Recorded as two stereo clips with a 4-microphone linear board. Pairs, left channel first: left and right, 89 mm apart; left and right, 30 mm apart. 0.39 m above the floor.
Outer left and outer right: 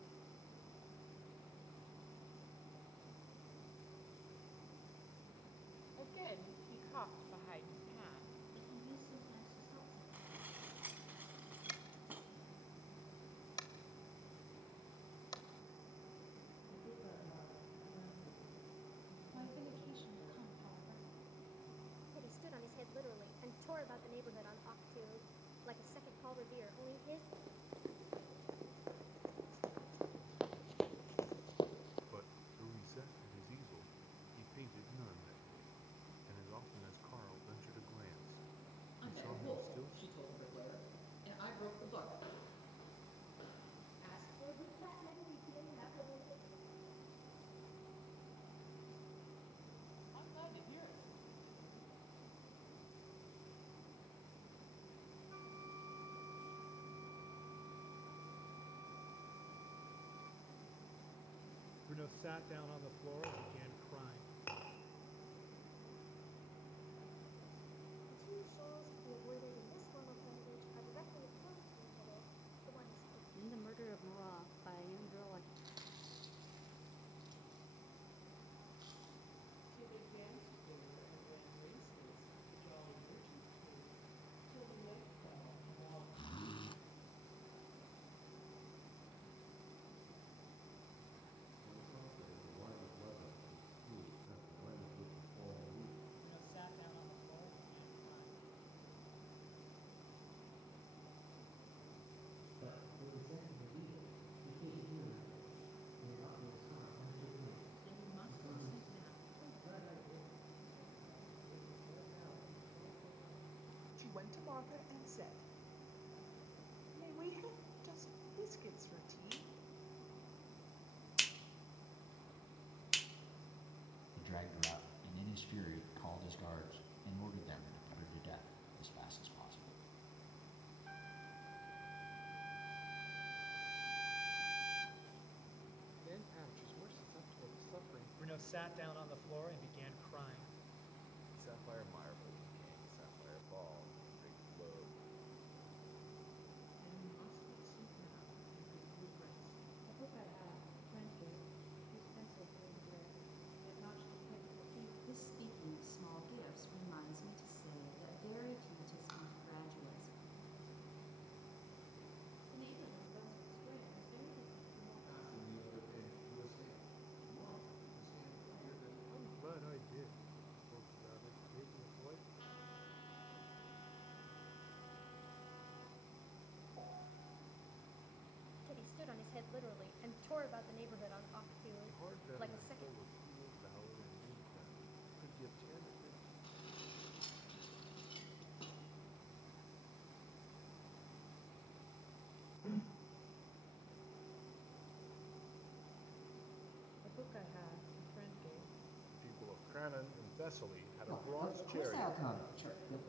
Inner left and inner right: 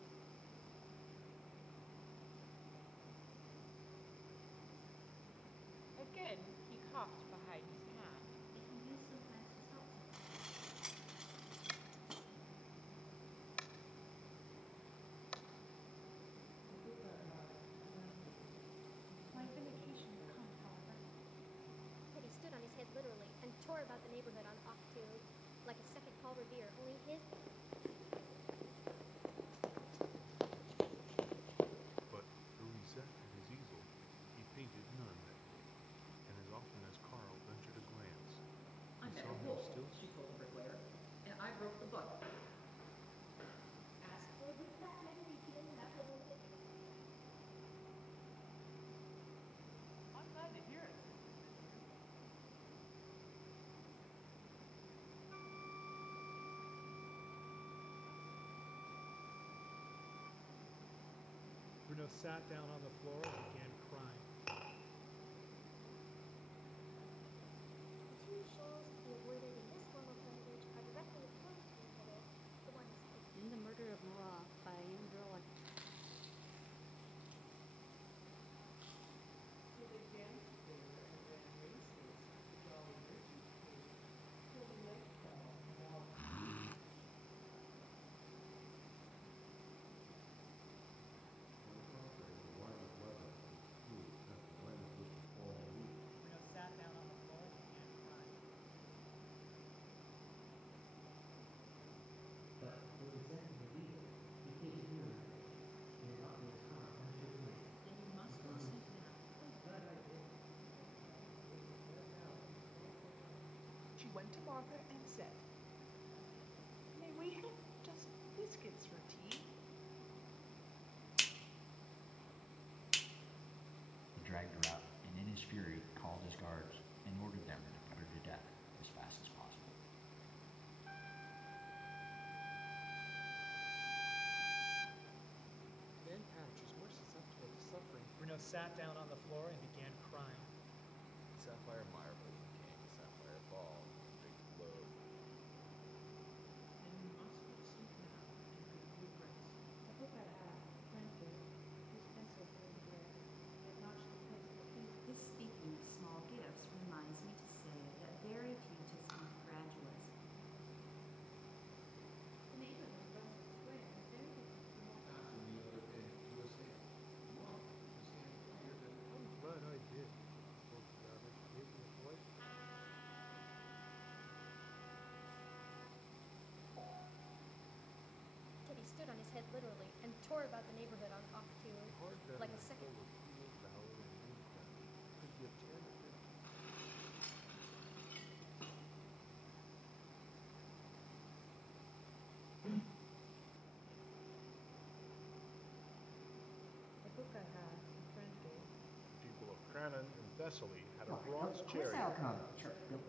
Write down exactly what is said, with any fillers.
Again he coughed behind his hand. But he stood on his head literally and tore about the neighborhood on Octave like a second Paul Revere, only his... But though he sat at his easel, he painted none that day, and as often as Carl ventured a glance, he saw him still... She told the bricklayer, and I broke the buck. As for replacement, begin that little thing. I'm glad to hear it, Bruno sat down on the floor and began crying. The two shows to be avoided in this form of language are directly opposed to each other. The one is In the Murder of Marat by Andrew Like. So they danced there and ran races, the Jolly Merchants came, till the night fell and all... Bruno sat down on the floor and began crying. But though he sat in his easel, he painted none that day, and as often as Carl ventured a glance... Then you must listen now. I'm glad I did. She went to Martha and said, "May we have just biscuits for tea?" He dragged her out, and in his fury called his guards and ordered them to put her to death as fast as possible. Dan Patch is more susceptible to suffering. Bruno sat down on the floor and began crying. Sapphire marble became sapphire ball, a big globe. Then you must go to sleep now and get a good rest. A book I have, French ink, his pencil very red. He had notched the tips of the keys. This speaking of small gifts reminds me to say that very few discount graduates. The neighborhood of Russell Square is very different from all... After the other end U S A. Tomorrow, you stand quieter than... I'm glad I did, spoke the rabbit, making a polite... Teddy stood on his head literally and tore about the neighborhood on Octave a hard veteran like a second... full of cool valor and manecraft could give ten to fifteen... A book I have, a friend gave. The people of Crannon and Thessaly had a bronze chariot. Of course I'll come.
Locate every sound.
6.0 s a woman speaking: 45° left (ahead or behind), 1.4 m; by 8.4 s 5° left (ahead or behind), 2 m
8.6 s a woman speaking: 60° right (ahead or behind), 6.5 m
10.1 s dishes clattering: 20° right (ahead or behind), 2.0 m
11.7 s tapping: 45° left (ahead or behind), 1.6 m
16.7 s a woman speaking: 40° left (ahead or behind), 10 m
19.3 s a woman speaking: 60° right (ahead or behind), 3.5 m
22.1 s a woman speaking: 30° right (ahead or behind), 1.5 m
27.3 s running footsteps: 45° right (ahead or behind), 3.5 m; by 32.0 s 70° left (ahead or behind), 0.9 m
32.1 s a man speaking: 30° right (ahead or behind), 0.9 m
39.0 s a man speaking: 75° left (ahead or behind), 5.5 m
42.2 s footsteps: 55° left (ahead or behind), 1.7 m; by 45.0 s 70° left (ahead or behind), 3.5 m
44.0 s a woman speaking: 35° left (ahead or behind), 6.5 m
50.1 s a woman speaking: 70° left (ahead or behind), 3 m
55.3 s a flute: 40° right (ahead or behind), 2 m
61.9 s a man speaking: 20° right (ahead or behind), 1.1 m
63.2 s a clink: 20° left (ahead or behind), 4.5 m
68.1 s a woman speaking: 35° left (ahead or behind), 1.6 m
73.3 s a woman speaking: 20° left (ahead or behind), 0.9 m
75.6 s chewing: 50° right (ahead or behind), 3 m
79.7 s a woman speaking: 80° left, 7 m
86.1 s a zipper: 65° left (ahead or behind), 1.3 m
91.6 s a man speaking: 45° right (ahead or behind), 4.5 m
96.2 s a man speaking: 65° left (ahead or behind), 2 m
102.6 s a man speaking: 55° right (ahead or behind), 9 m
107.8 s a woman speaking: 20° left (ahead or behind), 6 m
109.4 s a man speaking: 40° right (ahead or behind), 7.5 m
114.0 s a woman speaking: 35° right (ahead or behind), 1.8 m
119.3 s a clap: centre (ahead or behind), 1.0 m
124.2 s a man speaking: 60° left (ahead or behind), 3 m
130.9 s a trumpet: 5° right (ahead or behind), 1.6 m
136.0 s a man speaking: 15° right (ahead or behind), 0.9 m
138.2 s a man speaking: 10° left (ahead or behind), 1.8 m
141.3 s a man speaking: 25° right (ahead or behind), 1.3 m
146.8 s a woman speaking: 30° left (ahead or behind), 5 m
149.9 s a woman speaking: 15° left (ahead or behind), 8.5 m
155.1 s a woman speaking: 50° left (ahead or behind), 3.5 m
159.1 s tapping: 5° right (ahead or behind), 5 m
162.5 s a woman speaking: 70° right (ahead or behind), 7 m
165.1 s a man speaking: 35° left (ahead or behind), 7 m
169.1 s a man speaking: 15° right (ahead or behind), 0.9 m
172.4 s a trumpet: 75° left (ahead or behind), 3.5 m
176.8 s a piano: 85° right, 4 m
178.7 s a woman speaking: 20° right (ahead or behind), 1.9 m
181.8 s a man speaking: 10° left (ahead or behind), 1.2 m
186.4 s dishes clattering: 75° left (ahead or behind), 3 m
192.6 s a whoosh: 25° left (ahead or behind), 0.9 m
197.0 s a woman speaking: centre (ahead or behind), 1.9 m
199.1 s a man speaking: 30° right (ahead or behind), 1.0 m
201.1 s a man speaking: 70° left (ahead or behind), 4 m